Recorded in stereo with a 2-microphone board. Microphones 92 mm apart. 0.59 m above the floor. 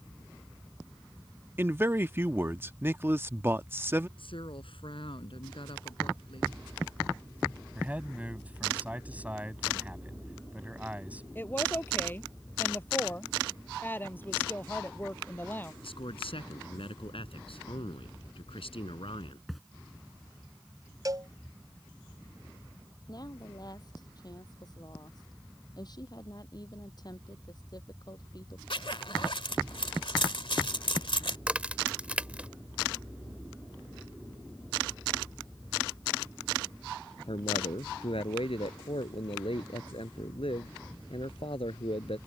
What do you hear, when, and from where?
1.6 s a man speaking: 25° right (ahead or behind)
4.2 s a woman speaking: 70° left (ahead or behind)
7.8 s a man speaking: 15° right (ahead or behind)
11.3 s a woman speaking: 20° left (ahead or behind)
15.8 s a man speaking: 75° left (ahead or behind)
19.5 s a camera shutter: centre (ahead or behind)
21.1 s a cowbell: 40° right (ahead or behind)
23.1 s a woman speaking: 45° left (ahead or behind)
28.7 s a zipper: 70° left (ahead or behind)
31.5 s a crack: 15° right (ahead or behind)
37.3 s a man speaking: 80° left